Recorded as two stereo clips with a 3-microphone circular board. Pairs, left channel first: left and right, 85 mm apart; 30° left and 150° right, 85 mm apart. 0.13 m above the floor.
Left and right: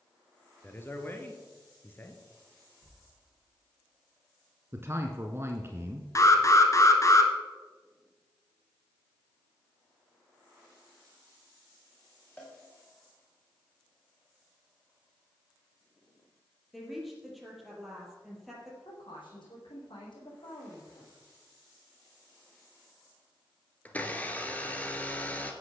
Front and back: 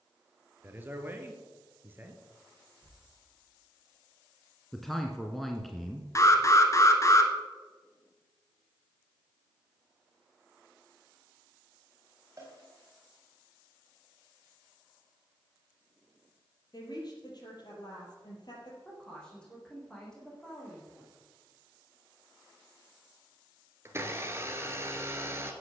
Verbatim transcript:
That is our way, he said. The time for wine came. They reached the church at last and said the precautions were confined to the following points.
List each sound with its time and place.
0.6 s a man speaking: 150° left, 2 m
2.8 s a sliding door: 115° left, 8 m
4.7 s a man speaking: 55° right, 1.2 m
6.2 s an alarm: 60° left, 1.7 m
12.4 s a cowbell: 155° left, 4 m
16.7 s a woman speaking: straight ahead, 4.5 m
18.9 s a woman speaking: 110° left, 6.5 m
23.9 s a blender: 160° left, 1.7 m